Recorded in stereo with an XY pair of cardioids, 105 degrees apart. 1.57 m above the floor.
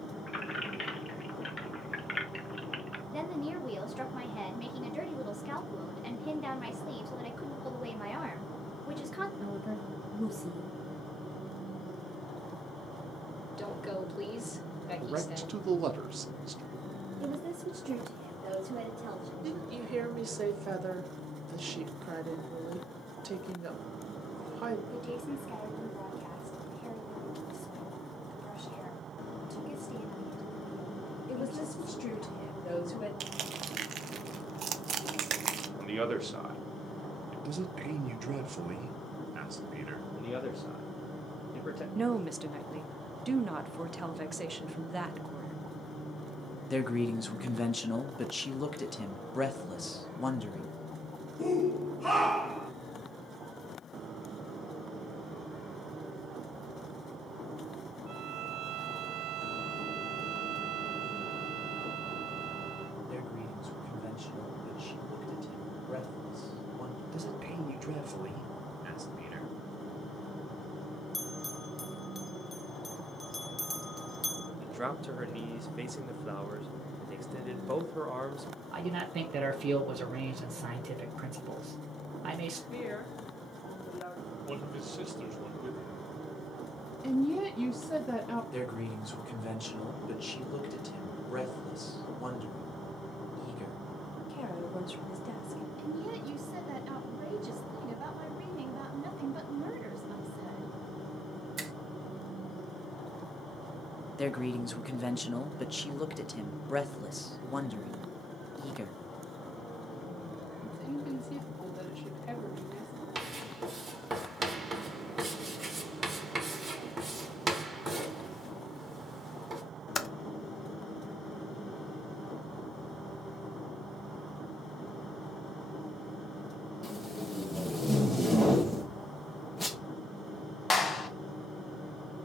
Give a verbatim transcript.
Then the near wheel struck my head, making a dirty little scalp wound, and pinned down my sleeve so that I couldn't pull away my arm, which is con- However, Lucy. Don't go, please, Becky said. Right to the letters, Mister It was this which drew to him those who had intelligence. Didn't you hear me say feather? The sheep cried angrily, taking a pipe. Jason scattered the broadcast, Harry went into the swing, the brush hair, took his stand on the end of the wheel. It was this which drew to him those who had... On the other side. Does it pain you dreadfully? Asked Peter. On the other side. It protect- no, Mister Knightley. Do not foretell vexation from that quarter. Their greetings were conventional, but she looked at him, breathless, wondering. Ooh, ha! Their greetings were conventional, but she looked at him, breathless, wondering. Does it pain you dreadfully? Asked Peter. Dropped to her knees, facing the flowers, and extended both her arms. I do not think that our field was arranged on scientific principles. I may swear. One of his sisters went with him. And yet you said that out. Their greetings were conventional, but she looked at him, breathless, wondering, eager. Caro rose from his desk. And yet you said that outrageous thing about my reading about nothing but murders, I said. Their greetings were conventional, but she looked at him, breathless, wondering, eager. It's inconceivable that it should ever be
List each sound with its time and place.
0.3 s keys jangling: 30° left, 2 m; by 3.0 s 10° right, 0.6 m
3.1 s a woman speaking: 10° left, 0.7 m
9.4 s a woman speaking: 20° left, 1.5 m
13.6 s a woman speaking: 15° left, 2 m
15.0 s a man speaking: 55° right, 0.7 m
17.2 s a woman speaking: 65° right, 0.7 m
19.4 s a woman speaking: 50° right, 1.1 m
24.9 s a woman speaking: 20° left, 2.5 m
31.3 s a woman speaking: 65° left, 1.5 m
33.2 s crushing: 65° right, 0.5 m
35.8 s a man speaking: 30° right, 1.0 m
37.5 s a man speaking: 50° right, 1.0 m
40.1 s a man speaking: 35° left, 0.7 m
42.0 s a woman speaking: 20° right, 0.8 m
46.7 s a man speaking: 25° left, 0.7 m
51.4 s a shout: 10° left, 1.3 m
58.1 s a violin: 65° right, 1.1 m
63.1 s a man speaking: 40° left, 1.7 m
67.1 s a man speaking: 45° right, 1.5 m
71.1 s a bell: 15° left, 0.8 m
74.6 s a man speaking: 5° right, 0.8 m
78.7 s a man speaking: 55° right, 1.0 m
82.7 s a woman speaking: 45° left, 1.6 m
84.5 s a man speaking: 30° right, 1.6 m
87.0 s a woman speaking: straight ahead, 0.6 m
88.5 s a man speaking: 40° left, 1.9 m
94.3 s a woman speaking: 35° left, 1.5 m
95.8 s a woman speaking: 65° right, 1.3 m
101.6 s a finger snap: 40° right, 1.6 m
104.2 s a man speaking: 15° left, 0.7 m
110.6 s a woman speaking: 5° left, 2 m
113.2 s writing: 25° right, 1.5 m
120.0 s typing on a keyboard: 35° left, 0.6 m
126.8 s tape being pulled: 10° left, 1.3 m
130.7 s a clap: 40° left, 0.9 m